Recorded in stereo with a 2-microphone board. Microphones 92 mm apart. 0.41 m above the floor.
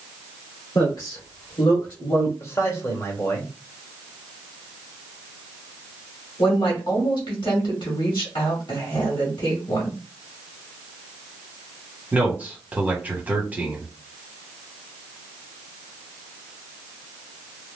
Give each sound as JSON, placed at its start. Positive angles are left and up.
{"t": 0.8, "sound": "a man speaking", "side_deg": 45, "distance_m": 1.7}
{"t": 2.4, "sound": "a man speaking", "side_deg": 30, "distance_m": 1.3}
{"t": 6.4, "sound": "a woman speaking", "side_deg": 60, "distance_m": 1.9}
{"t": 12.1, "sound": "a man speaking", "side_deg": -15, "distance_m": 1.3}